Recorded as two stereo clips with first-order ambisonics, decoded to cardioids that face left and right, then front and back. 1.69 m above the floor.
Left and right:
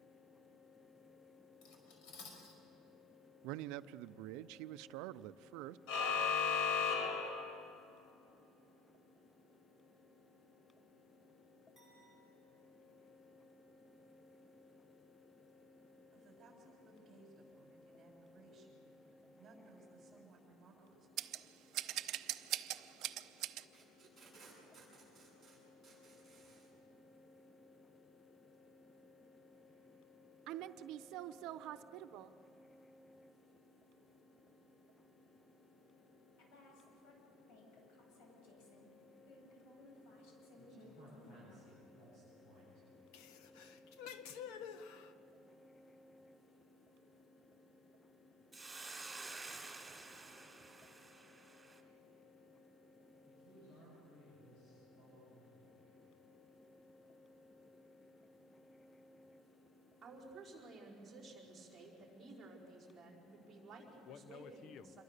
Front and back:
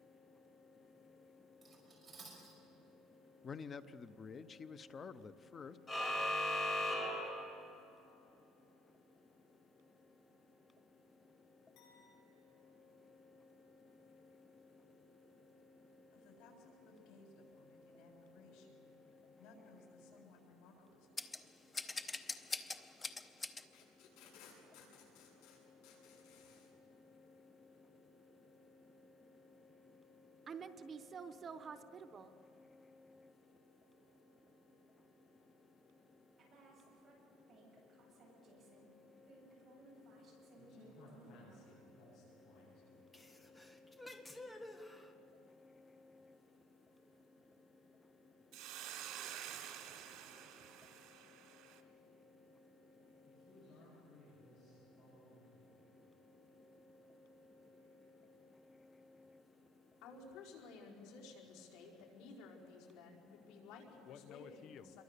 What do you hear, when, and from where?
1.6 s cutlery clinking: 105° left, 5 m
3.4 s a man speaking: 70° right, 0.6 m
5.9 s a car horn: 75° left, 3.5 m
11.8 s a clink: 15° left, 9.5 m
16.1 s a woman speaking: 20° right, 7 m
21.2 s scissors: 70° right, 0.7 m
23.7 s tape being pulled: 5° right, 8 m
30.5 s a woman speaking: 115° right, 0.8 m
36.4 s a woman speaking: 105° left, 9 m
40.6 s a woman speaking: 35° left, 9 m
43.1 s a sneeze: 80° left, 1.6 m
48.5 s a hiss: 170° right, 2 m
53.2 s a man speaking: 45° left, 9.5 m
60.0 s a woman speaking: 10° right, 5 m
64.0 s a man speaking: 45° left, 0.7 m